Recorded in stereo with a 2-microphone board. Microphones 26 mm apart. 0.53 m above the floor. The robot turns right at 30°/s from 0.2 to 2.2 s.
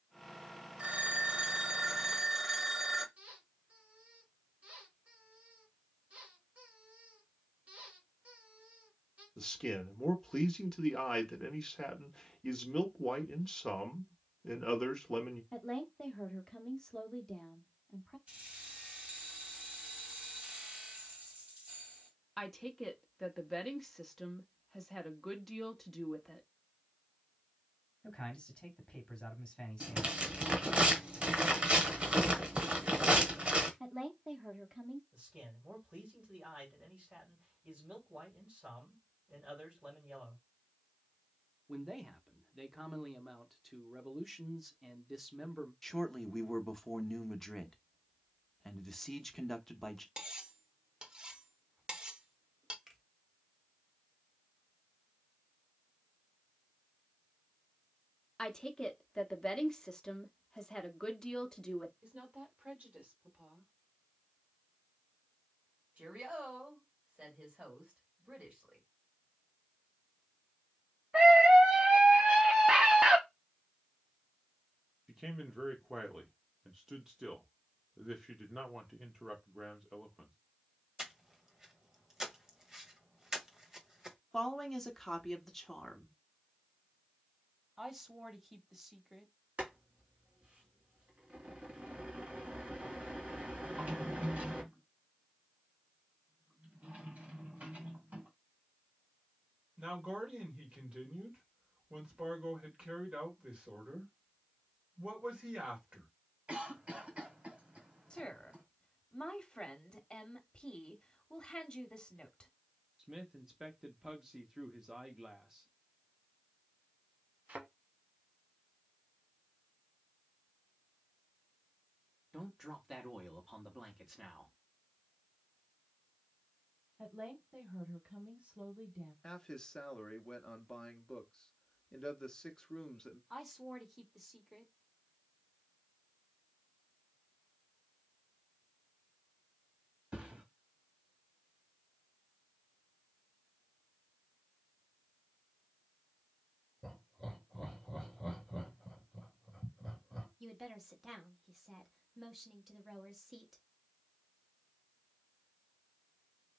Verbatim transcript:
The skin, more pleasing to the eye than any satin, is milk white in some, in others lemon. At length they heard her coming slowly down, and pre- I take it that the vetting system has had a good deal to do with it. So kind as to take the papers out of Miss Fanny's hand. At length they heard her coming. The skin, more pleasing to the eye than any satin, is milk white in some, in others lemon yellow. When they happen, they commonly amount to revolutions and dismemberment. Shortly we were before New Madrid, and the siege conducted by... I take it that the vetting system has had a good deal to do with... Is not that prejudice, Papa? Cheerio, said his host, Britishly. She came in very quietly, and stood still, as if she did not want to interrupt Graham's eloquence. Following is a copy of the charm. I swore to keep the secret. Now, Guardian, he continued, when Spargo had carried out this order, what was he after? Sir, my friend M P will hand you this note. Smith inspected Pugsy through his eyeglass. Don't drop that oil upon the blankets now. At length they heard her coming slowly down. Half his salary went on buying books, and of the six rooms that... I swore to keep the secret. You had better sit down, he said, motioning to the rower's seat.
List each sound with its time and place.
0.8 s a phone ringing: 50° right, 0.7 m; by 3.1 s 10° right, 0.7 m
3.2 s a squeak: 65° right (ahead or behind), 2.5 m
9.4 s a man speaking: 20° left (ahead or behind), 0.7 m
15.5 s a woman speaking: 30° left (ahead or behind), 1.0 m
18.3 s keys jangling: 55° right (ahead or behind), 2.5 m
22.4 s a woman speaking: 10° left (ahead or behind), 0.7 m
28.0 s a man speaking: 40° left (ahead or behind), 1.5 m
29.8 s tearing paper: 50° right (ahead or behind), 1.1 m
33.8 s a woman speaking: 20° right (ahead or behind), 0.7 m
35.1 s a man speaking: 50° right (ahead or behind), 2.5 m
41.7 s a man speaking: centre (ahead or behind), 0.6 m
45.8 s a man speaking: 15° left (ahead or behind), 0.6 m
50.2 s cutlery clinking: 30° right (ahead or behind), 0.7 m
52.9 s a finger snap: 15° right (ahead or behind), 1.3 m
58.4 s a woman speaking: 30° left (ahead or behind), 0.8 m
62.0 s a woman speaking: 55° right (ahead or behind), 1.7 m
66.0 s a woman speaking: 50° right (ahead or behind), 2.5 m
71.1 s a scream: 35° right (ahead or behind), 0.7 m
75.1 s a man speaking: 10° right (ahead or behind), 0.8 m
81.0 s breathing: 20° right (ahead or behind), 0.8 m
84.3 s a woman speaking: 15° left (ahead or behind), 1.1 m
87.8 s a woman speaking: 5° right (ahead or behind), 0.9 m
89.6 s boiling: 60° right (ahead or behind), 1.9 m
93.6 s a drawer: 85° right, 2.0 m
99.8 s a man speaking: 40° right (ahead or behind), 2.5 m
106.5 s a cough: 55° right (ahead or behind), 2 m
108.1 s a woman speaking: 40° left (ahead or behind), 1.0 m
113.0 s a man speaking: 10° right (ahead or behind), 0.7 m
117.5 s a thud: 70° right (ahead or behind), 1.1 m
122.3 s a man speaking: 10° right (ahead or behind), 1.2 m
127.0 s a woman speaking: 40° right (ahead or behind), 1.6 m
129.2 s a man speaking: 30° left (ahead or behind), 0.7 m
133.3 s a woman speaking: 5° right (ahead or behind), 1.2 m
140.1 s a thud: 60° right (ahead or behind), 1.5 m
146.8 s laughter: 10° left (ahead or behind), 2 m
150.4 s a woman speaking: 5° right (ahead or behind), 1.0 m